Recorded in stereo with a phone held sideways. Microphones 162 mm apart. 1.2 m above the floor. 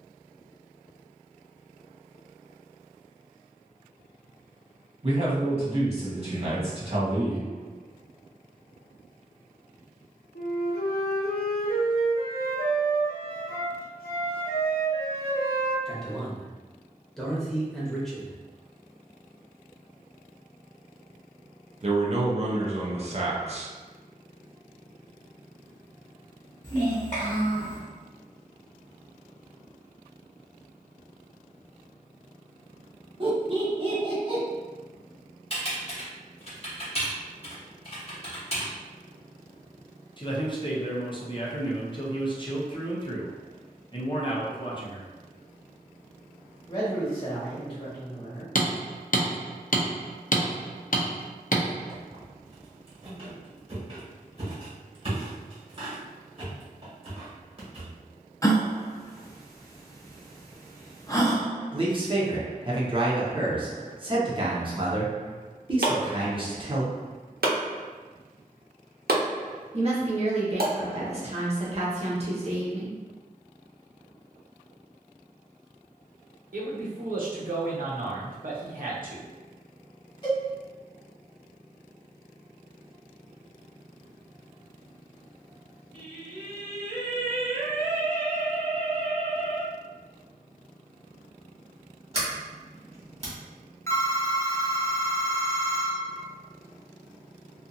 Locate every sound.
5.0 s a man speaking: 40° right (ahead or behind), 1.2 m
10.3 s a flute: 85° left, 0.8 m
15.8 s a man speaking: centre (ahead or behind), 0.9 m
21.8 s a man speaking: 45° right (ahead or behind), 0.6 m
26.6 s a child speaking: 45° left (ahead or behind), 1.1 m
33.2 s laughter: 35° right (ahead or behind), 1.3 m
35.5 s typing on a keyboard: 40° left (ahead or behind), 1.2 m
40.2 s a man speaking: 30° left (ahead or behind), 0.6 m
46.7 s a man speaking: 35° left (ahead or behind), 1.2 m
48.5 s hammering: 65° left (ahead or behind), 0.6 m
51.9 s a squeak: 40° right (ahead or behind), 1.2 m
58.4 s a gasp: 20° left (ahead or behind), 0.5 m
61.7 s a man speaking: 35° right (ahead or behind), 0.9 m
65.8 s chopping: 85° right, 0.8 m
69.7 s a woman speaking: 45° right (ahead or behind), 0.9 m
76.5 s a man speaking: 65° right (ahead or behind), 0.8 m
80.2 s a cowbell: 30° left (ahead or behind), 1.7 m
85.9 s singing: 65° left (ahead or behind), 1.3 m
92.1 s a sliding door: 40° right (ahead or behind), 1.4 m
93.9 s a phone ringing: 20° left (ahead or behind), 0.5 m